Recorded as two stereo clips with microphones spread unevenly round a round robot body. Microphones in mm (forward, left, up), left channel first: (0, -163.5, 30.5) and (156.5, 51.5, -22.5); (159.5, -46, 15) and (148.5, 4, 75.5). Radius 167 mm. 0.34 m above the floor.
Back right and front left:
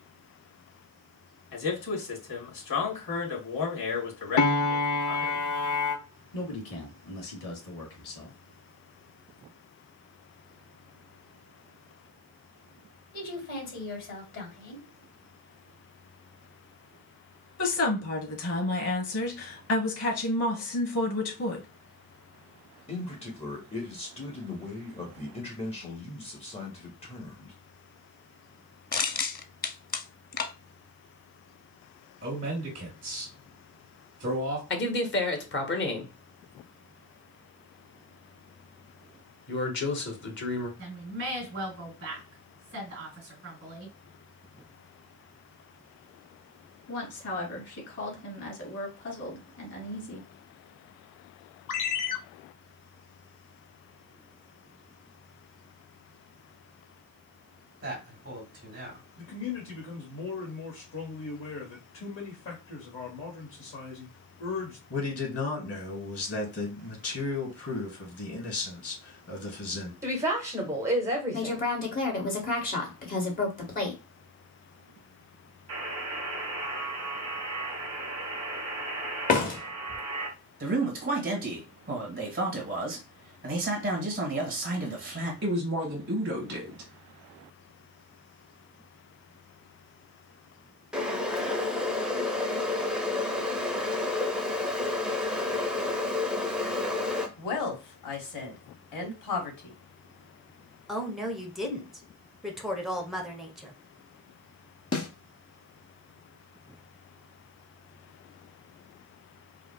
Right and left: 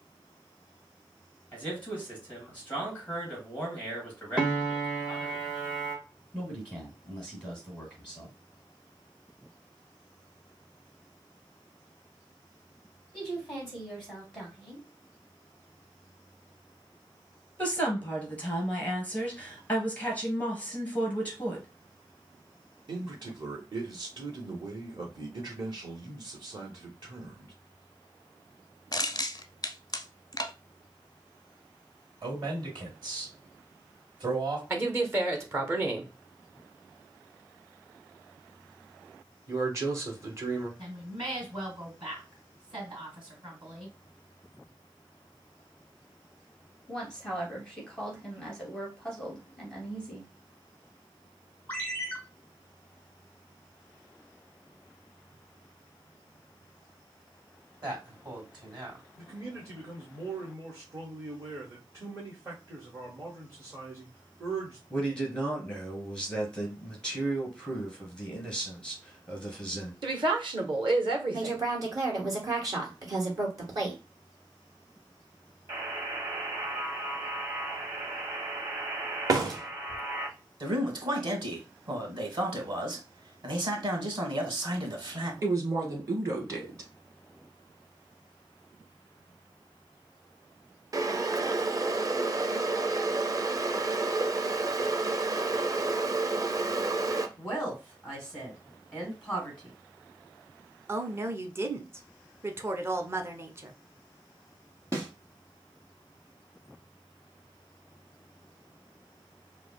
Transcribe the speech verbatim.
As if to assist him, a strong current of warm air was directed into the cottage. Nobody can, unless he does the work himself. Did you fancy yourself dying? For some part of the time, I answered, I was catching moths in Fordwich Wood. In particular, it has stood in the way of the international use of scientific terms. Oh, mendicants. Throw off. I give the affair its proper name. You are Joseph the Dreamer. And we may as well go back, said the officer grumpily. Once, however, she called him, as it were, puzzled and uneasy. That I hold to now. The community becomes more and more strongly aware that too many factors of our modern society urge... What he did not know was that the material proof of the innocence of the Fazin... To be fashionable is everything. Major Brown declared it was a crack shot because it broke the plate. The room was quite empty, or they thought it was, and they sat down just on the other side of the flat. It was more than Udo did. Wealth, I said, and poverty. Oh, no, you didn't, retorted old Mother Nature.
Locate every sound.
1.5 s a man speaking: 115° right, 2.5 m
4.4 s a piano: 125° right, 1.6 m
6.3 s a man speaking: 130° right, 3 m
13.1 s a woman speaking: 110° right, 2.5 m
17.6 s a woman speaking: 95° right, 2 m
22.9 s a man speaking: 165° left, 0.9 m
28.9 s crushing: 70° right, 0.7 m
32.2 s a man speaking: 100° left, 2 m
34.7 s a man speaking: 130° right, 1.0 m
39.5 s a man speaking: 145° right, 0.9 m
40.8 s a woman speaking: 105° left, 2.5 m
46.9 s a woman speaking: 100° right, 2.5 m
51.7 s a ringtone: 120° right, 1.0 m
57.8 s a man speaking: 90° left, 2.5 m
59.2 s a man speaking: 160° right, 1.1 m
64.9 s a man speaking: 95° right, 2 m
70.0 s a woman speaking: 95° left, 1.0 m
71.3 s a woman speaking: 175° right, 1.2 m
75.7 s a buzzer: 80° left, 1.6 m
79.3 s a door slam: straight behind, 0.6 m
80.6 s a man speaking: 65° left, 1.5 m
85.4 s a woman speaking: 55° left, 1.4 m
90.9 s boiling: straight ahead, 0.7 m
97.4 s a woman speaking: 140° right, 2 m
100.9 s a woman speaking: 15° right, 0.9 m
104.9 s a snare drum: straight behind, 0.8 m